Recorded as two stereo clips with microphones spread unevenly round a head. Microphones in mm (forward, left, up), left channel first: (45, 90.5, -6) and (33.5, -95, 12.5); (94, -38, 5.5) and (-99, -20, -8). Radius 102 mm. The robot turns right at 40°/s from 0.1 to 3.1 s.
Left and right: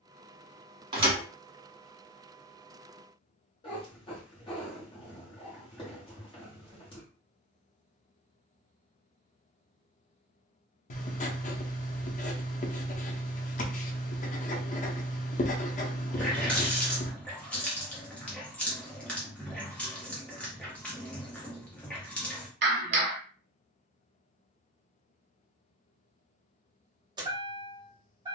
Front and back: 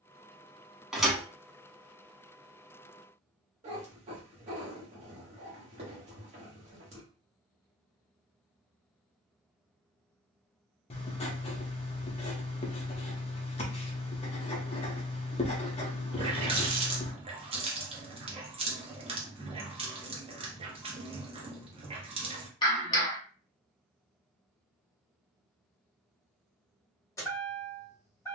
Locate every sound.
0.9 s a thud: 95° right, 1.3 m; by 1.2 s 85° right, 1.3 m
3.6 s a cat meowing: 140° left, 1.1 m
10.9 s writing: 45° left, 0.6 m
16.1 s a running tap: 175° left, 0.8 m
22.6 s a clap: 70° right, 1.2 m
27.2 s a chime: 60° right, 1.1 m